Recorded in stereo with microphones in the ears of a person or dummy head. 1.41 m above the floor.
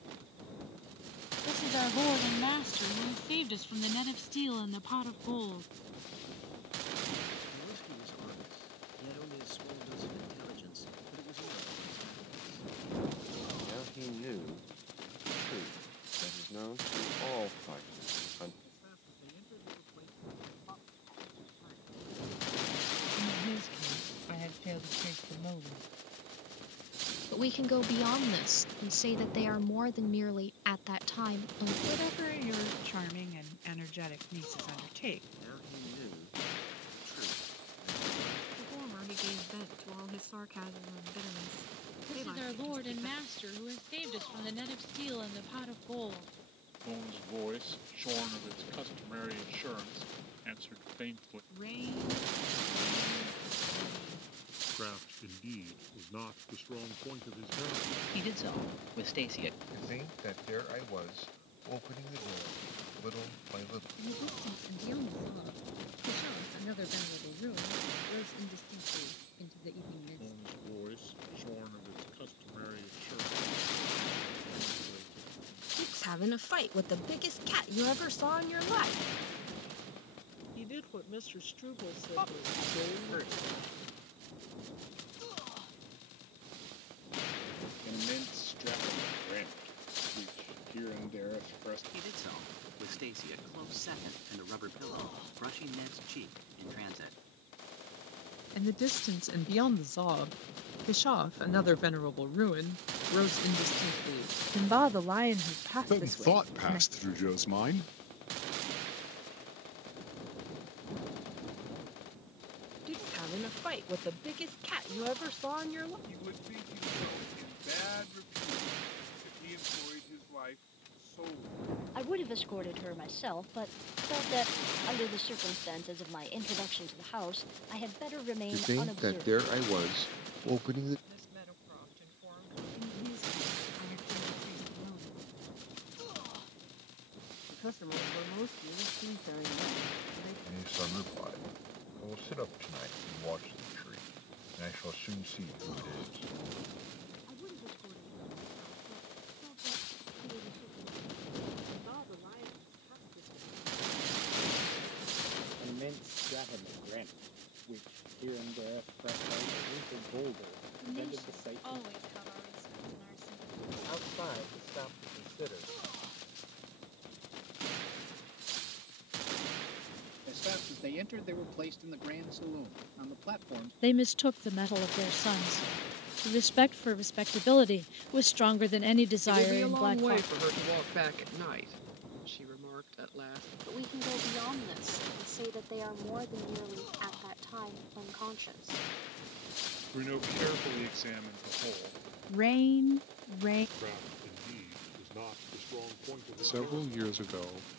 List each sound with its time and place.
1.5 s a woman speaking: 15° left (ahead or behind); by 5.7 s 35° left (ahead or behind)
7.5 s a man speaking: 70° left (ahead or behind)
13.7 s a man speaking: 15° left (ahead or behind)
18.6 s a man speaking: 70° left (ahead or behind)
20.7 s a man speaking: 15° left (ahead or behind)
23.2 s a woman speaking: 40° left (ahead or behind)
27.3 s a woman speaking: 70° left (ahead or behind)
31.9 s a woman speaking: 45° left (ahead or behind)
35.4 s a man speaking: 90° left
38.5 s a woman speaking: 10° right (ahead or behind)
42.1 s a woman speaking: centre (ahead or behind)
46.8 s a man speaking: 5° right (ahead or behind)
51.5 s a woman speaking: 35° left (ahead or behind)
54.7 s a man speaking: centre (ahead or behind)
58.1 s a man speaking: 45° left (ahead or behind)
59.7 s a man speaking: 45° left (ahead or behind)
64.0 s a woman speaking: 85° left
70.2 s a man speaking: 40° left (ahead or behind)
75.8 s a woman speaking: 75° left (ahead or behind)
80.5 s a woman speaking: 35° left (ahead or behind)
82.2 s a man speaking: 45° left (ahead or behind)
87.8 s a man speaking: 45° left (ahead or behind)
91.9 s a man speaking: 80° right
98.5 s a woman speaking: 75° left (ahead or behind)
104.5 s a woman speaking: 10° right (ahead or behind)
105.9 s a man speaking: 65° left (ahead or behind)
112.9 s a woman speaking: 5° right (ahead or behind)
116.1 s a man speaking: 45° left (ahead or behind)
122.0 s a woman speaking: 10° left (ahead or behind)
128.5 s a man speaking: 20° right (ahead or behind)
131.1 s a woman speaking: 80° right
132.8 s a woman speaking: 50° left (ahead or behind)
137.5 s a man speaking: 70° left (ahead or behind)
140.4 s a man speaking: 5° left (ahead or behind)
147.3 s a woman speaking: 5° left (ahead or behind)
151.7 s a woman speaking: 70° right (ahead or behind)
155.6 s a man speaking: 40° right (ahead or behind)
160.8 s a woman speaking: centre (ahead or behind)
163.9 s a man speaking: 20° left (ahead or behind)
170.3 s a man speaking: 50° right (ahead or behind)
173.8 s a woman speaking: 30° left (ahead or behind)
179.3 s a woman speaking: 60° right (ahead or behind)
183.7 s a woman speaking: 25° right (ahead or behind)
189.9 s a man speaking: 50° right (ahead or behind)
192.3 s a woman speaking: 70° left (ahead or behind)
193.8 s a man speaking: 40° right (ahead or behind)
196.4 s a man speaking: 5° right (ahead or behind)